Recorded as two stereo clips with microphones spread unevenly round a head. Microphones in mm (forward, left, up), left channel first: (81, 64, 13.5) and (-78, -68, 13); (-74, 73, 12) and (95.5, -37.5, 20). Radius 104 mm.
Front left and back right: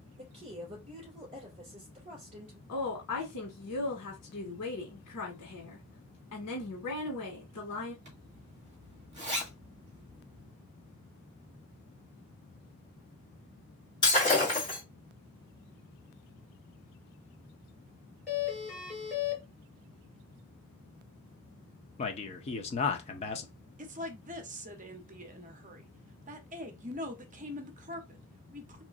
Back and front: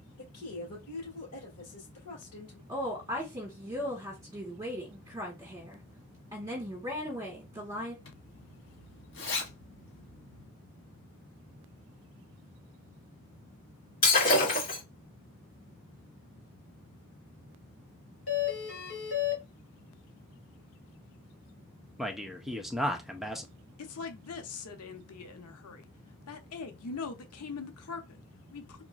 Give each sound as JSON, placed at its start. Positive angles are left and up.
{"t": 0.2, "sound": "a woman speaking", "azimuth_deg": 160, "distance_m": 2.5}
{"t": 2.7, "sound": "a woman speaking", "azimuth_deg": 40, "distance_m": 1.7}
{"t": 8.1, "sound": "a zipper", "azimuth_deg": 165, "distance_m": 1.6}
{"t": 14.0, "sound": "breaking glass", "azimuth_deg": 105, "distance_m": 2.5}
{"t": 18.3, "sound": "a doorbell", "azimuth_deg": 125, "distance_m": 3.0}
{"t": 22.0, "sound": "a man speaking", "azimuth_deg": 50, "distance_m": 0.6}
{"t": 23.8, "sound": "a woman speaking", "azimuth_deg": 165, "distance_m": 0.7}